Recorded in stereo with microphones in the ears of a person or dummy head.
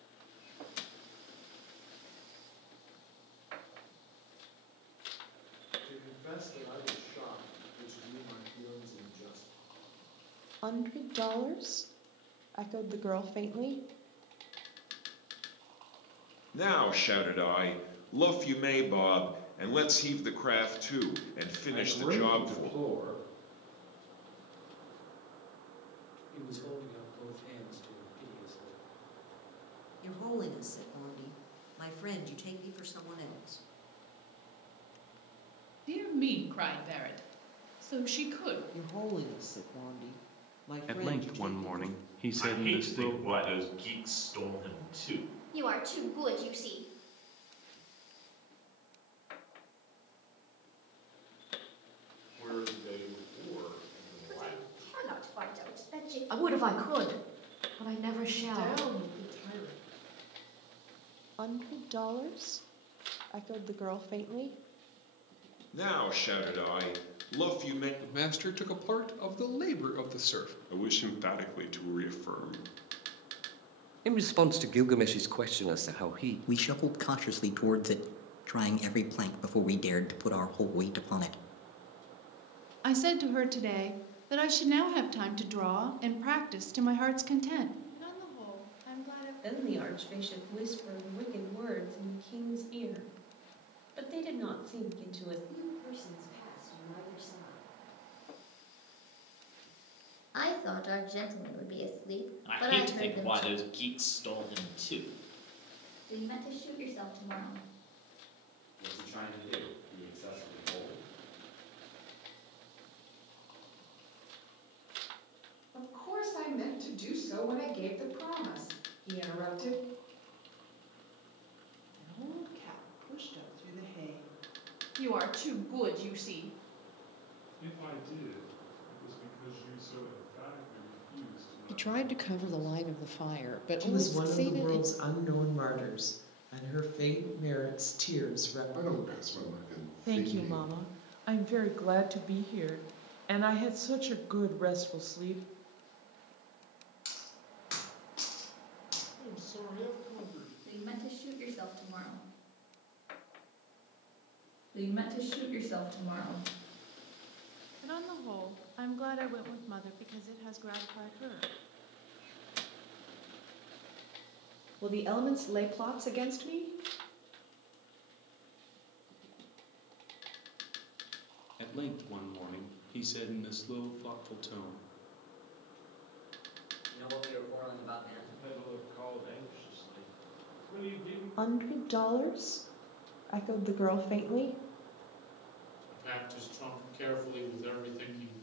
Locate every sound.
5.8 s a man speaking: 75° left (ahead or behind), 5 m
10.6 s a woman speaking: 30° right (ahead or behind), 0.7 m
16.5 s a man speaking: 60° left (ahead or behind), 0.7 m
21.7 s a man speaking: 45° right (ahead or behind), 1.2 m
26.3 s a man speaking: 45° left (ahead or behind), 4 m
30.0 s a woman speaking: 80° left, 1.2 m
35.9 s a woman speaking: 50° right (ahead or behind), 1.6 m
38.7 s a woman speaking: 30° left (ahead or behind), 0.7 m
40.9 s a man speaking: 10° left (ahead or behind), 0.5 m
42.4 s a man speaking: 5° right (ahead or behind), 4.5 m
45.5 s a woman speaking: 30° right (ahead or behind), 1.5 m
52.4 s a man speaking: 15° left (ahead or behind), 3.5 m
54.3 s a woman speaking: 10° right (ahead or behind), 2.5 m
56.3 s a woman speaking: 10° right (ahead or behind), 1.2 m
58.4 s a woman speaking: 65° right (ahead or behind), 2 m
61.4 s a woman speaking: 30° right (ahead or behind), 0.6 m
65.7 s a man speaking: 70° left (ahead or behind), 1.0 m
68.0 s a man speaking: 50° left (ahead or behind), 0.8 m
70.7 s a man speaking: 65° left (ahead or behind), 0.8 m
74.0 s a man speaking: 55° right (ahead or behind), 0.5 m
76.5 s a man speaking: 80° left, 0.5 m
82.8 s a woman speaking: 60° right (ahead or behind), 0.8 m
88.0 s a woman speaking: 50° left (ahead or behind), 1.0 m
89.4 s a woman speaking: 5° right (ahead or behind), 2.5 m
95.5 s a woman speaking: 65° left (ahead or behind), 4 m
100.3 s a woman speaking: 80° left, 0.9 m
102.5 s a man speaking: 35° left (ahead or behind), 1.3 m
106.1 s a woman speaking: 50° left (ahead or behind), 2.5 m
108.8 s a man speaking: 55° left (ahead or behind), 1.7 m
115.7 s a woman speaking: 30° left (ahead or behind), 4 m
122.0 s a woman speaking: 30° right (ahead or behind), 1.9 m
125.0 s a woman speaking: 40° right (ahead or behind), 0.9 m
127.6 s a man speaking: 60° left (ahead or behind), 5 m
131.7 s a woman speaking: 40° left (ahead or behind), 0.5 m
133.8 s a woman speaking: 70° left (ahead or behind), 1.2 m
138.7 s a man speaking: 75° right (ahead or behind), 3 m
140.1 s a woman speaking: 60° right (ahead or behind), 0.6 m
147.1 s a dropped coin: 60° left (ahead or behind), 2 m
149.2 s a man speaking: 35° left (ahead or behind), 2.5 m
150.7 s a woman speaking: 75° right (ahead or behind), 2.5 m
154.7 s a woman speaking: 65° left (ahead or behind), 3.5 m
157.8 s a woman speaking: 75° right (ahead or behind), 0.8 m
164.8 s a woman speaking: 35° right (ahead or behind), 0.8 m
171.6 s a man speaking: 30° left (ahead or behind), 1.1 m
176.9 s a man speaking: 75° left (ahead or behind), 3.5 m
178.2 s a man speaking: 20° left (ahead or behind), 1.5 m
181.4 s a woman speaking: 35° left (ahead or behind), 0.6 m
185.9 s a man speaking: 50° left (ahead or behind), 3 m